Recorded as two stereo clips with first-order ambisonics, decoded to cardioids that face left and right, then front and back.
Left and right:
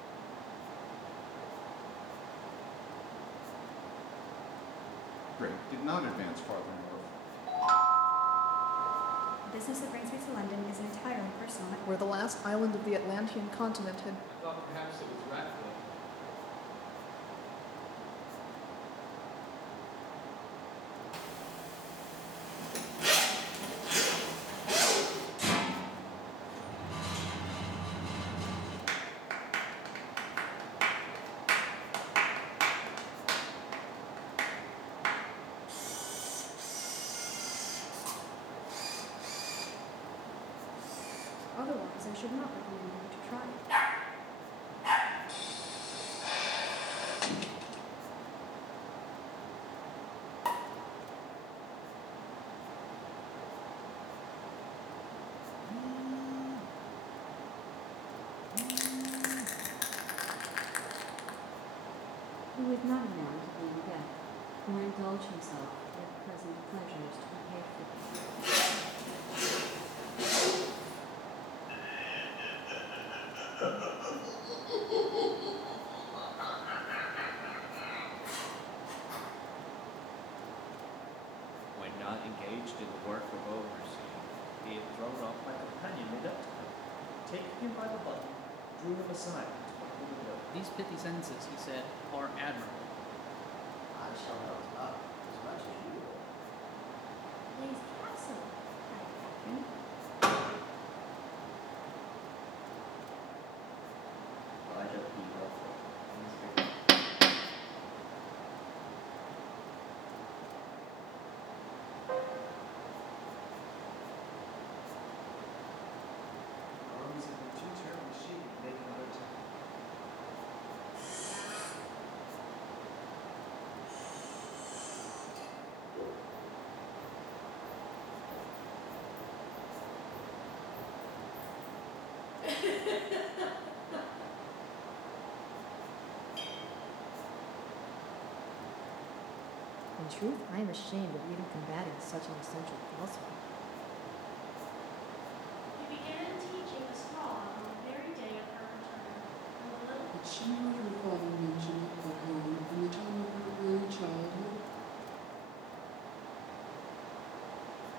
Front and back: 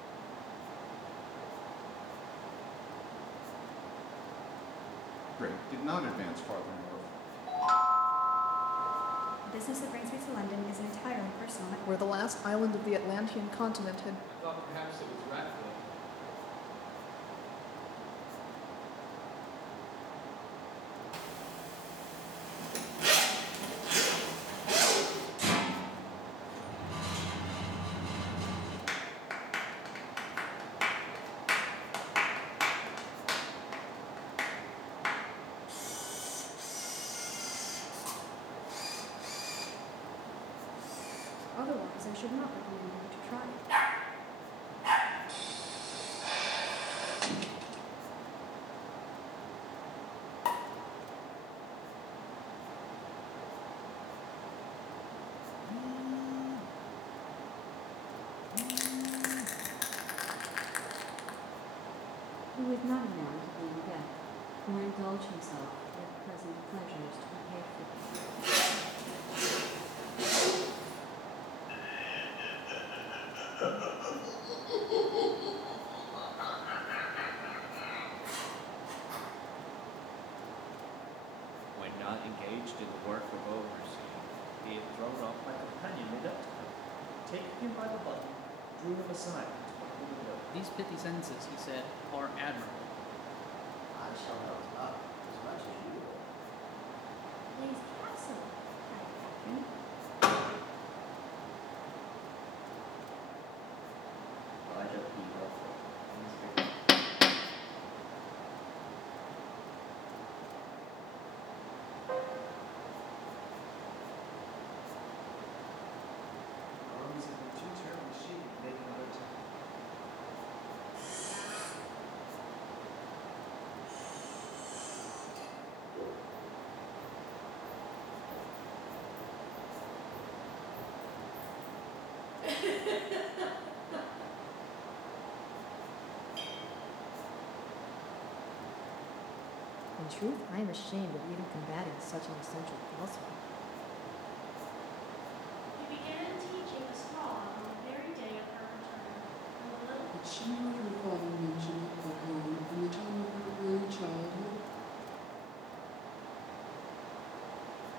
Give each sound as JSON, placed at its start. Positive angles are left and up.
{"t": 5.4, "sound": "a man speaking", "azimuth_deg": 60, "distance_m": 0.9}
{"t": 7.5, "sound": "a chime", "azimuth_deg": -105, "distance_m": 0.9}
{"t": 9.5, "sound": "a woman speaking", "azimuth_deg": 50, "distance_m": 1.1}
{"t": 11.9, "sound": "a woman speaking", "azimuth_deg": 30, "distance_m": 0.6}
{"t": 14.3, "sound": "a man speaking", "azimuth_deg": -170, "distance_m": 3.0}
{"t": 21.1, "sound": "a zipper", "azimuth_deg": -170, "distance_m": 1.9}
{"t": 25.4, "sound": "a rattle", "azimuth_deg": -160, "distance_m": 4.5}
{"t": 28.9, "sound": "a clap", "azimuth_deg": -90, "distance_m": 1.1}
{"t": 35.7, "sound": "a camera shutter", "azimuth_deg": -90, "distance_m": 1.3}
{"t": 41.5, "sound": "a woman speaking", "azimuth_deg": 180, "distance_m": 0.8}
{"t": 43.7, "sound": "a dog barking", "azimuth_deg": 180, "distance_m": 5.5}
{"t": 45.3, "sound": "a pop", "azimuth_deg": 130, "distance_m": 0.8}
{"t": 50.5, "sound": "a pop", "azimuth_deg": 0, "distance_m": 1.3}
{"t": 55.6, "sound": "a phone buzzing", "azimuth_deg": -25, "distance_m": 0.7}
{"t": 58.6, "sound": "crushing", "azimuth_deg": 55, "distance_m": 0.7}
{"t": 62.6, "sound": "a woman speaking", "azimuth_deg": -125, "distance_m": 0.7}
{"t": 68.0, "sound": "a zipper", "azimuth_deg": 150, "distance_m": 3.0}
{"t": 71.7, "sound": "laughter", "azimuth_deg": 35, "distance_m": 2.5}
{"t": 78.2, "sound": "writing", "azimuth_deg": 140, "distance_m": 3.5}
{"t": 81.8, "sound": "a man speaking", "azimuth_deg": 175, "distance_m": 0.9}
{"t": 85.4, "sound": "a man speaking", "azimuth_deg": 145, "distance_m": 0.9}
{"t": 90.5, "sound": "a man speaking", "azimuth_deg": 30, "distance_m": 0.6}
{"t": 93.9, "sound": "a man speaking", "azimuth_deg": 155, "distance_m": 5.0}
{"t": 97.6, "sound": "a woman speaking", "azimuth_deg": -160, "distance_m": 0.7}
{"t": 100.2, "sound": "a door slam", "azimuth_deg": -5, "distance_m": 1.7}
{"t": 104.6, "sound": "a man speaking", "azimuth_deg": 165, "distance_m": 3.0}
{"t": 106.6, "sound": "hammering", "azimuth_deg": -65, "distance_m": 0.6}
{"t": 112.1, "sound": "a piano", "azimuth_deg": -135, "distance_m": 2.0}
{"t": 116.8, "sound": "a man speaking", "azimuth_deg": 160, "distance_m": 4.0}
{"t": 120.9, "sound": "a squeak", "azimuth_deg": 170, "distance_m": 4.0}
{"t": 125.7, "sound": "scissors", "azimuth_deg": 155, "distance_m": 5.0}
{"t": 132.4, "sound": "a giggle", "azimuth_deg": 145, "distance_m": 3.5}
{"t": 136.4, "sound": "a clink", "azimuth_deg": 155, "distance_m": 4.0}
{"t": 140.0, "sound": "a man speaking", "azimuth_deg": -60, "distance_m": 0.5}
{"t": 145.8, "sound": "a woman speaking", "azimuth_deg": 160, "distance_m": 4.5}
{"t": 150.1, "sound": "a woman speaking", "azimuth_deg": -95, "distance_m": 1.4}